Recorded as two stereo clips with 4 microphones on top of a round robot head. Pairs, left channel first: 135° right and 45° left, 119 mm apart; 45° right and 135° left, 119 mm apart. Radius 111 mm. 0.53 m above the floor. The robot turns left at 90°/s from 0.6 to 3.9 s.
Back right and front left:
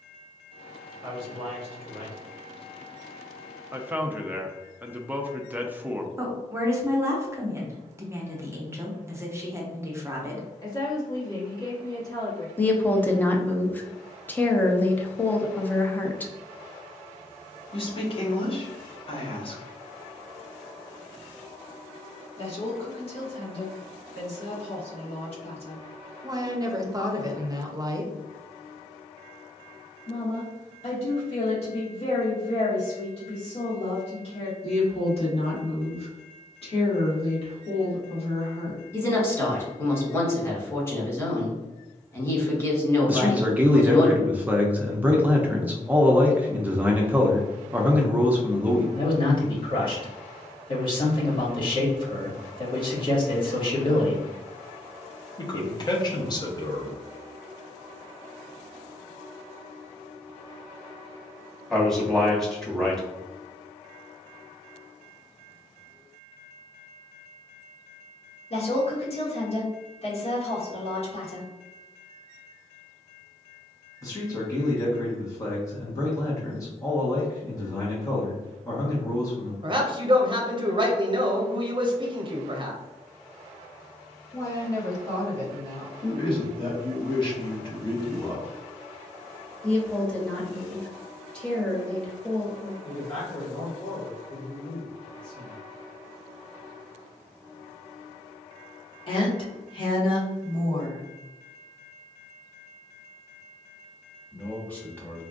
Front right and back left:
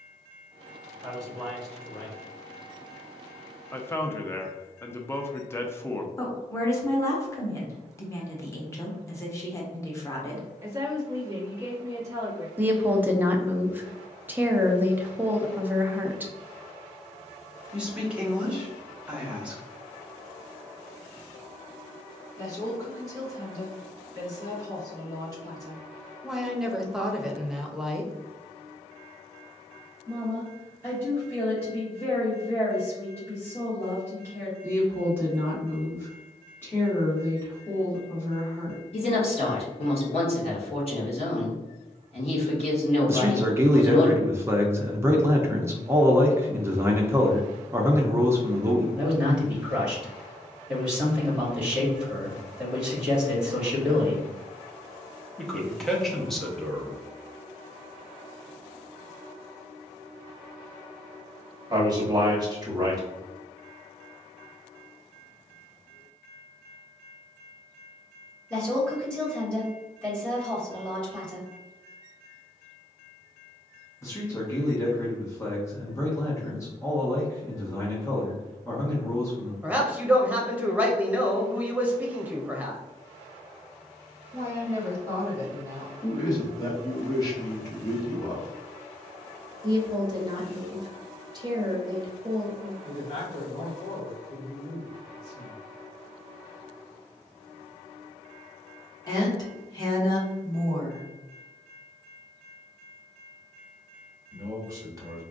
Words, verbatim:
I was blind to life. I found her there, and above her dead form. Oh, where does my laugh come in? Demanded the angel, as if she had been defrauded. As I was leaving, you gave me a telegram. Leopold did not move. Terror laid hold of her heart. You speak English? I asked. Let all cook until tender, then serve hot on a large platter. Why, I never thought of it in that light. Mama, I do feel it to be very, very sweet to be so loved and cared. Leopold did not move. Terror laid hold of her heart. He's an upstart who must once have had a fortune of his own, and he forgives nobody. The streets are gaily decorated with flags, and bright lanterns, all alike in design and color, are hung in rows from the lobby. I was not to be crushed. There was something about the shape of her that which suggested sociability. We couldn't catch him, said Darwin. I was obliged to write. Let all cook until tender, then serve hot on a large platter. The streets are gaily decorated with flags, and bright lanterns, all alike in design and color, are hung in rows from the... Perhaps you don't happen to rightly know who you was speaking to, perhaps. Why, I never thought of it in that. Who is it that you wish me to rid you of? Leopold did not move. Terror laid hold of... Neither backward nor forward could you move, it seemed. Aunt Hannah Moore. No, said Tarzan.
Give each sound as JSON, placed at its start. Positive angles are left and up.
{"t": 1.0, "sound": "a man speaking", "azimuth_deg": 100, "distance_m": 1.4}
{"t": 3.7, "sound": "a man speaking", "azimuth_deg": 10, "distance_m": 0.7}
{"t": 6.2, "sound": "a woman speaking", "azimuth_deg": 0, "distance_m": 1.0}
{"t": 10.6, "sound": "a woman speaking", "azimuth_deg": -170, "distance_m": 1.6}
{"t": 12.6, "sound": "a woman speaking", "azimuth_deg": 180, "distance_m": 0.7}
{"t": 17.7, "sound": "a woman speaking", "azimuth_deg": -150, "distance_m": 1.3}
{"t": 22.4, "sound": "a woman speaking", "azimuth_deg": -105, "distance_m": 1.8}
{"t": 26.2, "sound": "a woman speaking", "azimuth_deg": 50, "distance_m": 0.8}
{"t": 30.1, "sound": "a woman speaking", "azimuth_deg": -120, "distance_m": 1.9}
{"t": 34.6, "sound": "a woman speaking", "azimuth_deg": -115, "distance_m": 1.7}
{"t": 38.9, "sound": "a woman speaking", "azimuth_deg": -70, "distance_m": 1.8}
{"t": 43.1, "sound": "a man speaking", "azimuth_deg": 105, "distance_m": 0.7}
{"t": 49.0, "sound": "a man speaking", "azimuth_deg": -150, "distance_m": 1.7}
{"t": 55.4, "sound": "a man speaking", "azimuth_deg": -135, "distance_m": 1.0}
{"t": 61.7, "sound": "a man speaking", "azimuth_deg": 145, "distance_m": 1.5}
{"t": 68.5, "sound": "a woman speaking", "azimuth_deg": -125, "distance_m": 1.8}
{"t": 74.0, "sound": "a man speaking", "azimuth_deg": -90, "distance_m": 1.2}
{"t": 79.6, "sound": "a man speaking", "azimuth_deg": 60, "distance_m": 0.8}
{"t": 84.3, "sound": "a woman speaking", "azimuth_deg": -175, "distance_m": 1.6}
{"t": 86.0, "sound": "a man speaking", "azimuth_deg": -100, "distance_m": 1.6}
{"t": 89.6, "sound": "a woman speaking", "azimuth_deg": 155, "distance_m": 1.4}
{"t": 92.8, "sound": "a man speaking", "azimuth_deg": -90, "distance_m": 1.8}
{"t": 99.1, "sound": "a woman speaking", "azimuth_deg": -95, "distance_m": 1.5}
{"t": 104.3, "sound": "a man speaking", "azimuth_deg": 165, "distance_m": 1.5}